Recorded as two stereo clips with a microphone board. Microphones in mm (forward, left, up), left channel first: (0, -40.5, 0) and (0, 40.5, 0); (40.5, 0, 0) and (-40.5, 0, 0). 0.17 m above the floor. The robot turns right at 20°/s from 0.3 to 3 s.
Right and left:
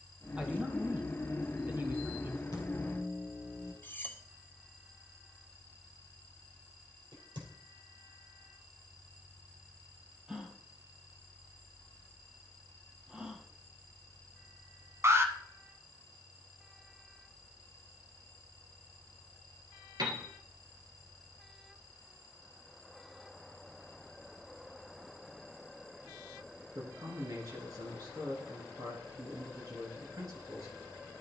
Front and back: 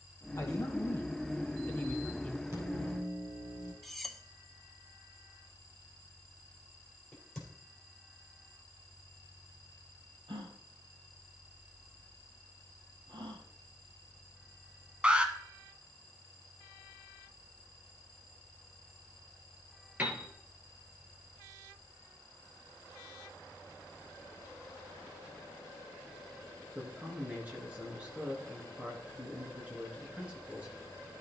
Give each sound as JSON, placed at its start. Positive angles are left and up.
{"t": 0.4, "sound": "a man speaking", "azimuth_deg": 20, "distance_m": 1.2}
{"t": 2.5, "sound": "a microwave", "azimuth_deg": 125, "distance_m": 3.0}
{"t": 3.8, "sound": "cutlery clinking", "azimuth_deg": -85, "distance_m": 0.6}
{"t": 7.1, "sound": "a crack", "azimuth_deg": 85, "distance_m": 3.0}
{"t": 10.3, "sound": "a gasp", "azimuth_deg": 170, "distance_m": 1.4}
{"t": 15.0, "sound": "an alarm", "azimuth_deg": 115, "distance_m": 0.8}
{"t": 20.0, "sound": "a piano", "azimuth_deg": 110, "distance_m": 1.8}
{"t": 26.8, "sound": "a man speaking", "azimuth_deg": 110, "distance_m": 3.0}